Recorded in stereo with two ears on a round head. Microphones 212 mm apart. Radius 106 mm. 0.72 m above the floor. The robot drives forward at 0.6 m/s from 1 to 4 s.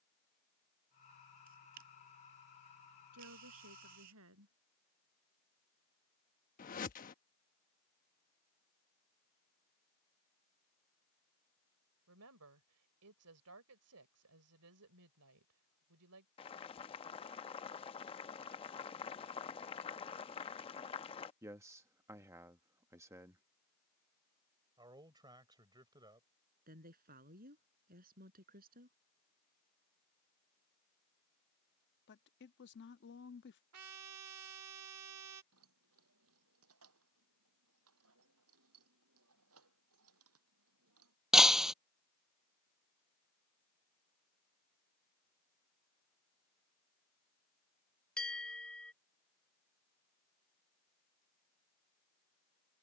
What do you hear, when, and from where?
1.5 s a camera shutter: 85° right
3.1 s a woman speaking: 70° right (ahead or behind); by 4.5 s 65° right (ahead or behind)
6.6 s a whoosh: 35° left (ahead or behind)
12.1 s a woman speaking: 70° right (ahead or behind)
16.4 s boiling: 25° left (ahead or behind)
21.4 s a man speaking: 10° right (ahead or behind)
24.8 s a man speaking: 20° right (ahead or behind)
26.7 s a woman speaking: 40° right (ahead or behind)
32.1 s a woman speaking: 50° left (ahead or behind)
33.7 s a trumpet: 75° right (ahead or behind)
35.5 s keys jangling: 65° right (ahead or behind)
41.3 s breaking glass: centre (ahead or behind)
48.2 s a bell: 5° left (ahead or behind)